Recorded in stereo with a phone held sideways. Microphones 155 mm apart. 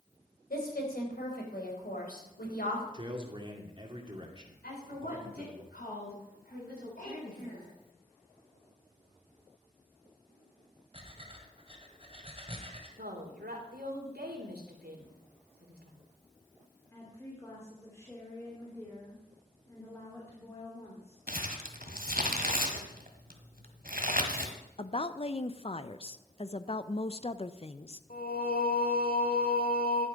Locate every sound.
0.5 s a woman speaking: 75° left (ahead or behind), 4 m
2.9 s a man speaking: 35° right (ahead or behind), 2.5 m
4.6 s a woman speaking: 85° left, 8.5 m
7.0 s a child speaking: 75° left (ahead or behind), 4 m
10.9 s breathing: 40° right (ahead or behind), 2 m
13.0 s a woman speaking: 80° right, 3 m
16.9 s a woman speaking: 20° left (ahead or behind), 3 m
21.3 s crumpling: 70° right (ahead or behind), 1.6 m
24.8 s a woman speaking: 40° left (ahead or behind), 0.7 m
28.1 s singing: 80° left, 1.3 m